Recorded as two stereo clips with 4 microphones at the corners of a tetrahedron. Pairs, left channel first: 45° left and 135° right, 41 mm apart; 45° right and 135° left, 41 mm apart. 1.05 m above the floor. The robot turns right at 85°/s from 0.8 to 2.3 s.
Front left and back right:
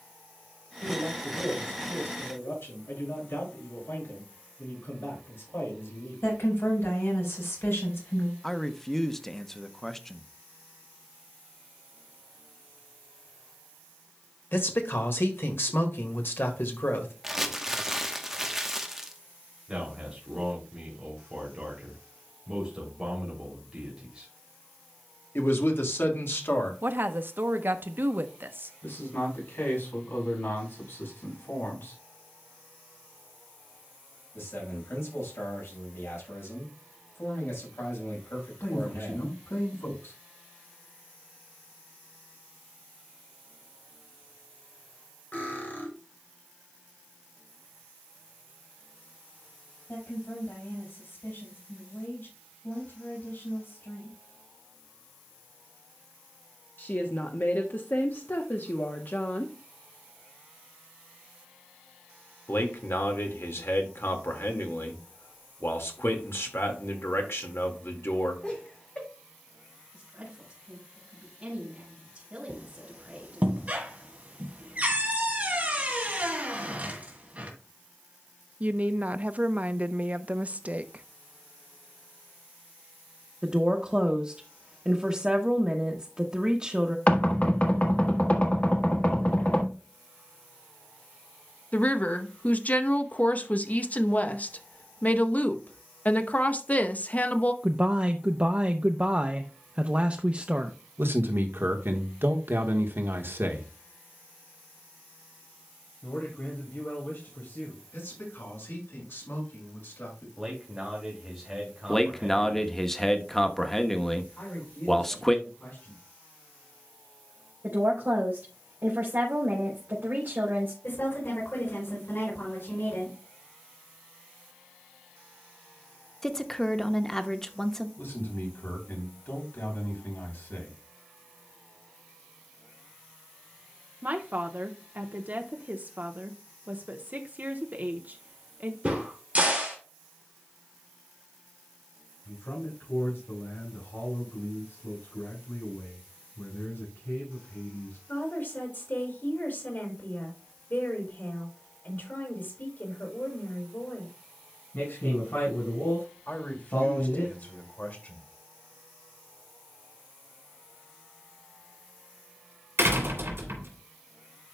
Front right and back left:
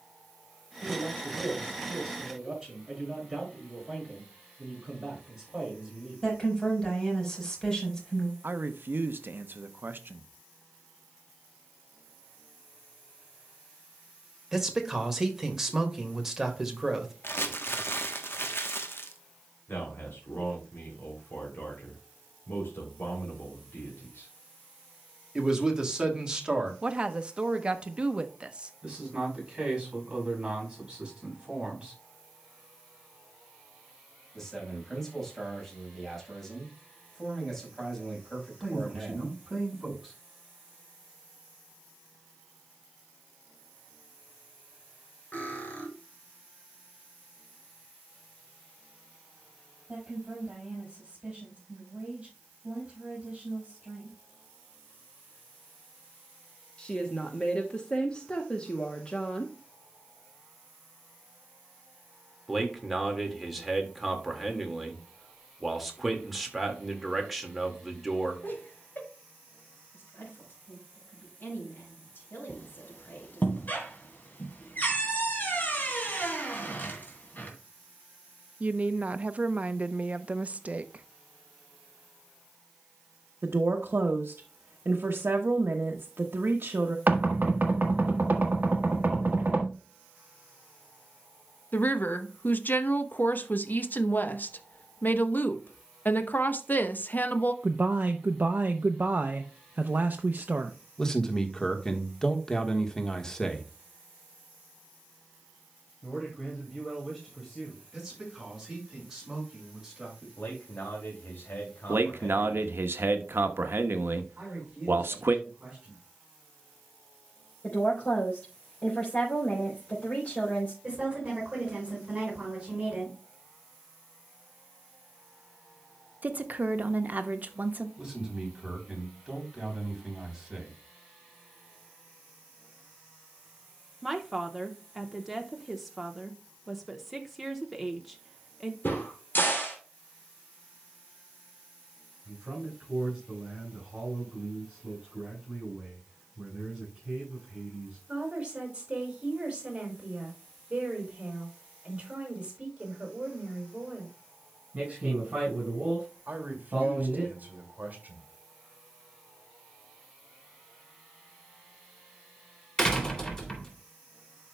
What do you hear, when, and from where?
0.8 s a man speaking: 70° right, 6 m; by 6.2 s 60° left, 6 m
6.2 s a woman speaking: 35° left, 4.5 m
8.4 s a man speaking: 125° left, 0.7 m
14.5 s a man speaking: 60° left, 1.7 m
17.2 s crumpling: 50° right, 1.0 m
19.7 s a man speaking: 60° right, 3 m
25.4 s a man speaking: 65° left, 1.7 m
26.8 s a woman speaking: 160° right, 0.8 m
28.8 s a man speaking: 65° left, 6.5 m
34.3 s a man speaking: 40° left, 5.5 m
38.6 s a man speaking: 45° left, 6 m
45.3 s cutlery clinking: straight ahead, 3.5 m
49.9 s a woman speaking: 80° left, 5 m
56.8 s a woman speaking: 20° left, 0.8 m
62.5 s a man speaking: 50° left, 1.8 m
68.4 s laughter: 15° right, 3 m
69.9 s a woman speaking: 65° right, 4.5 m
72.5 s a squeak: 80° right, 2 m
78.6 s a woman speaking: straight behind, 0.6 m
83.4 s a woman speaking: 155° left, 0.9 m
87.1 s knocking: 100° left, 1.3 m
91.7 s a woman speaking: 5° right, 0.8 m
97.6 s a man speaking: 170° left, 0.6 m
101.0 s a man speaking: 115° right, 1.2 m
106.0 s a man speaking: 40° left, 1.9 m
107.9 s a man speaking: 60° left, 5.5 m
110.4 s a man speaking: 55° right, 2.5 m
111.9 s a man speaking: 130° left, 1.0 m
114.4 s a man speaking: 75° left, 4 m
117.6 s a woman speaking: 90° right, 3.5 m
120.8 s a woman speaking: 75° left, 4.5 m
126.2 s a woman speaking: 120° left, 0.9 m
128.0 s a man speaking: 60° left, 3.5 m
134.0 s a woman speaking: 130° right, 0.8 m
138.8 s a crack: 75° right, 3 m
142.2 s a man speaking: 65° left, 5.5 m
148.1 s a woman speaking: 75° left, 4 m
154.7 s a man speaking: 85° left, 4.5 m
156.3 s a man speaking: 95° left, 2 m
162.8 s a door slam: 110° right, 3 m